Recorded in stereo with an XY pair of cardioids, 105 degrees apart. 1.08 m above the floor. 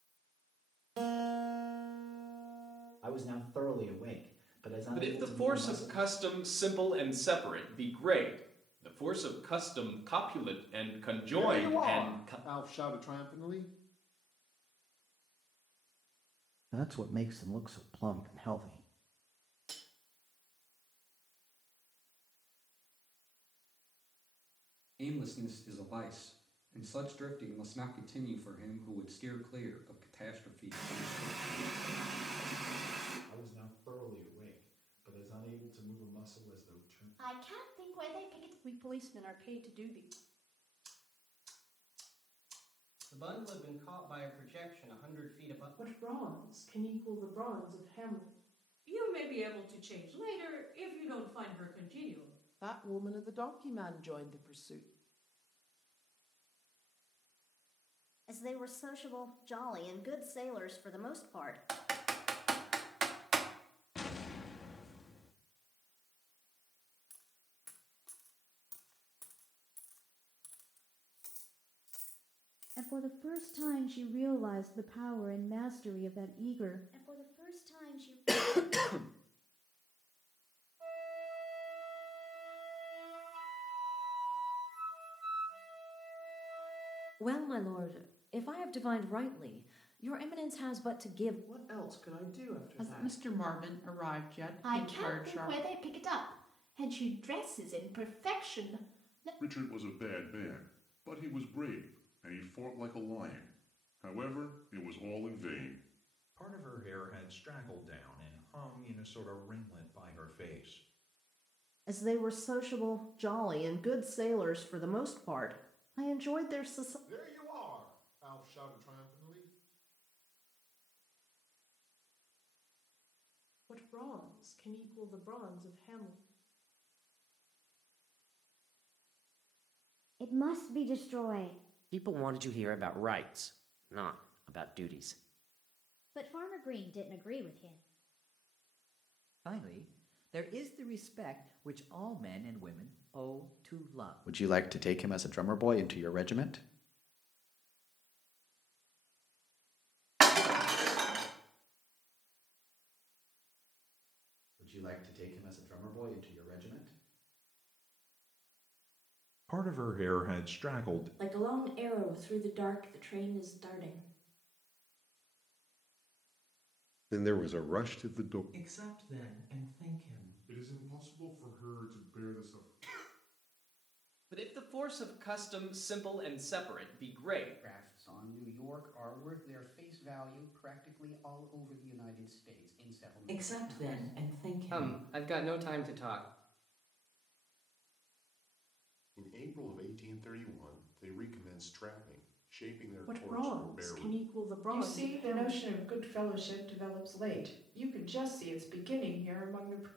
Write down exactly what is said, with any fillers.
I was now thoroughly awake, but as But if the force of custom simple and separate be great, the force of custom copulate and conjoined there you are, and... Co Alf shouted triumphantly. That's what makes them look so plump and healthy. Aimlessness is a vice, and such drifting must not continue for him who would steer clear of catastrophe. I was now thoroughly awake, but as unable to move a muscle as though turned. I can't think why they pick it. We policemen are paid to do these. The bundle had been caught by a projection a hundred feet above. What bronze can equal the bronze of Hamlet? You may be able to change later if you don't find her congenial. That woman of the donkey man joined the pursuit. As they were sociable, jolly, and good sailors for the most part. And for the first time she realized the power and mastery of that eager. And for the first time she... Well, my lord, if I have divined rightly, your eminence has but to give... What else could I do after Has that? Has Mister Marvin arrived yet? I can't think where they pick it up. And she dresses in perfection. Richard was a bad man, but he was brave, and he fought like a lion. However, it was all in vain. Part of her hair had straggled down and hung in a sort of ringlet by her face. As they were sociable, jolly, and good sailors for the most part, I enjoyed their society. There you are, Alf shouted triumphantly. What bronze can equal the bronze of Hamlet? It must be destroyed. People wanted to hear about rights, not about duties. But Farmer Green didn't agree with him. Finally, there is the respect which all men and women owe to love. Would you like to take him as a drummer boy into your regiment? Would you like to take him as a drummer boy into your regiment? Part of her hair had straggled. Like a long arrow through the dark, the train is darting. Then there was a rush to the door. Accept then and thank him. It is impossible for her to bear this up. But if the force of custom simple and separate be great, crafts on New York are worth their face value practically all over the United States in settlement. Accept then and thank him. Um, I've got no time to talk. In April of eighteen thirty-one, they recommenced trapping, shaping their what course for burial. Can equal the bronze. You see, the notion of good fellowship develops late. You can just see its beginning here among the...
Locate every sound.
1.0 s a guitar: 60° right, 2 m
3.0 s a man speaking: 65° right, 3 m
4.9 s a man speaking: 55° right, 1.8 m
11.4 s a man speaking: 60° left, 1.0 m
16.7 s a man speaking: 35° right, 0.5 m
19.7 s cutlery clinking: 45° right, 1.4 m
25.0 s a man speaking: 20° right, 1.8 m
30.7 s a running tap: 60° right, 3 m
33.3 s a man speaking: 65° right, 3.5 m
37.2 s a woman speaking: 55° right, 3 m
38.6 s a woman speaking: 60° right, 1.5 m
40.1 s ticking: 65° right, 3 m
43.1 s a man speaking: 50° right, 2.5 m
45.8 s a woman speaking: 60° right, 2.5 m
48.9 s a woman speaking: 60° right, 3.5 m
52.6 s a woman speaking: 10° left, 1.1 m
58.3 s a woman speaking: 30° left, 1.3 m
61.7 s typing on a keyboard: 45° right, 1.1 m
64.0 s an explosion: 40° left, 1.0 m
67.1 s a dropped coin: 5° left, 1.4 m
72.8 s a woman speaking: 35° right, 0.7 m
76.9 s a woman speaking: 20° left, 1.8 m
78.3 s a cough: 10° left, 0.6 m
80.8 s a flute: 65° right, 3 m
87.2 s a woman speaking: 10° left, 1.1 m
91.5 s a woman speaking: straight ahead, 2 m
92.8 s a woman speaking: straight ahead, 1.6 m
94.6 s a woman speaking: 55° right, 1.5 m
99.4 s a man speaking: 20° left, 1.3 m
106.4 s a man speaking: 5° left, 2 m
111.9 s a woman speaking: 15° right, 0.7 m
117.1 s a man speaking: 55° right, 3 m
123.7 s a woman speaking: 55° left, 1.2 m
130.2 s a woman speaking: 35° right, 0.6 m
131.9 s a man speaking: 65° right, 0.6 m
136.2 s a woman speaking: 35° left, 0.6 m
139.4 s a man speaking: 40° right, 0.7 m
144.3 s a man speaking: 55° left, 0.6 m
150.2 s breaking glass: 60° right, 2 m
154.6 s a man speaking: 65° right, 3 m
159.5 s a man speaking: 15° right, 0.7 m
161.2 s a woman speaking: 60° right, 2.5 m
167.1 s a man speaking: straight ahead, 0.8 m
168.5 s a woman speaking: 70° right, 4 m
170.5 s a man speaking: 65° right, 3.5 m
172.8 s a cough: 50° right, 3 m
174.3 s a man speaking: 35° right, 1.7 m
177.6 s a man speaking: 5° right, 2 m
183.3 s a woman speaking: 65° right, 2.5 m
184.7 s a man speaking: 30° right, 1.8 m
189.2 s a man speaking: 15° left, 1.9 m
193.1 s a woman speaking: 50° right, 1.9 m
194.7 s a woman speaking: 65° right, 3.5 m